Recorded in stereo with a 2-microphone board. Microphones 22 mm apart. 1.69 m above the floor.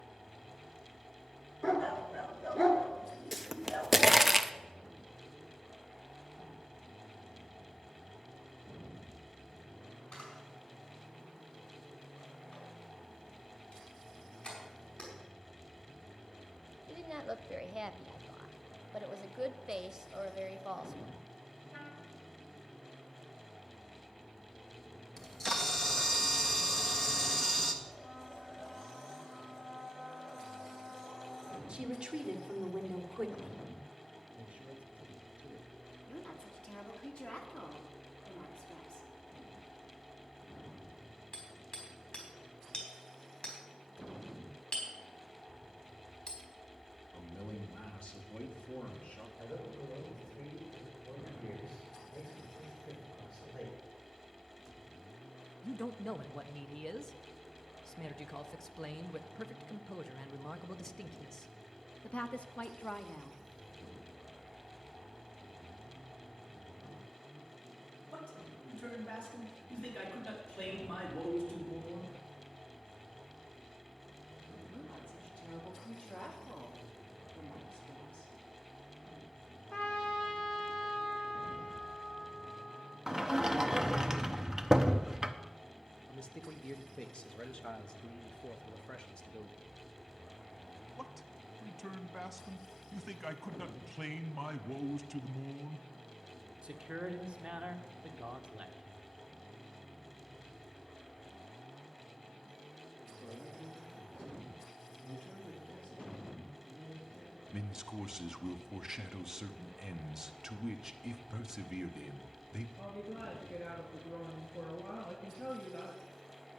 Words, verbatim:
He did not look very happy, I thought, but it was a good face or a very false one. She retreated from the window quickly. You're not such a terrible creature after all, remarked Strauss. A milling mass of white forms shot I looked below the three disappointed years. Makes me think trip across the lake. You don't know in what need he is, Smerdyakov explained with perfect composure and remarkable distinctness. The path is quite dry now. What? Returned Baskin? You think I could not claim my woes to war? You're not such a terrible creature after all, remarked Strauss. On his thickly bearded face, his reddish eyes gleamed forth with a freshness to go with. What? Returned Baskin, you think I could not plain my woes to the moon? Secured in this manner, the gods let you. Men's courses will foreshadow certain ends, to which, if persevered in, they... I'll be glad to get out of the drawing for a while, I can tell you that.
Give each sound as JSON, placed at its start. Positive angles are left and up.
{"t": 1.6, "sound": "a dog barking", "side_deg": 20, "distance_m": 1.8}
{"t": 3.3, "sound": "a pop", "side_deg": 0, "distance_m": 0.6}
{"t": 10.1, "sound": "a camera shutter", "side_deg": 70, "distance_m": 5.0}
{"t": 16.9, "sound": "a woman speaking", "side_deg": -25, "distance_m": 0.6}
{"t": 21.7, "sound": "a trumpet", "side_deg": 75, "distance_m": 5.0}
{"t": 25.2, "sound": "a camera shutter", "side_deg": 20, "distance_m": 1.4}
{"t": 27.8, "sound": "a blender", "side_deg": 35, "distance_m": 4.5}
{"t": 31.7, "sound": "a woman speaking", "side_deg": -35, "distance_m": 1.7}
{"t": 34.4, "sound": "a man speaking", "side_deg": -55, "distance_m": 1.4}
{"t": 36.1, "sound": "a woman speaking", "side_deg": 70, "distance_m": 2.5}
{"t": 41.3, "sound": "hammering", "side_deg": 50, "distance_m": 3.5}
{"t": 47.1, "sound": "a man speaking", "side_deg": 80, "distance_m": 1.7}
{"t": 49.4, "sound": "a man speaking", "side_deg": 50, "distance_m": 6.0}
{"t": 55.6, "sound": "a man speaking", "side_deg": 30, "distance_m": 0.7}
{"t": 62.0, "sound": "a woman speaking", "side_deg": 65, "distance_m": 0.8}
{"t": 68.1, "sound": "a man speaking", "side_deg": 85, "distance_m": 5.0}
{"t": 74.7, "sound": "a woman speaking", "side_deg": 85, "distance_m": 4.0}
{"t": 79.7, "sound": "a trumpet", "side_deg": 50, "distance_m": 2.5}
{"t": 83.1, "sound": "a sliding door", "side_deg": -15, "distance_m": 0.7}
{"t": 86.1, "sound": "a man speaking", "side_deg": 50, "distance_m": 0.9}
{"t": 91.0, "sound": "a man speaking", "side_deg": -10, "distance_m": 0.7}
{"t": 96.6, "sound": "a man speaking", "side_deg": -45, "distance_m": 1.1}
{"t": 103.2, "sound": "a man speaking", "side_deg": 65, "distance_m": 4.0}
{"t": 107.5, "sound": "a man speaking", "side_deg": -15, "distance_m": 0.9}
{"t": 112.8, "sound": "a woman speaking", "side_deg": 35, "distance_m": 2.5}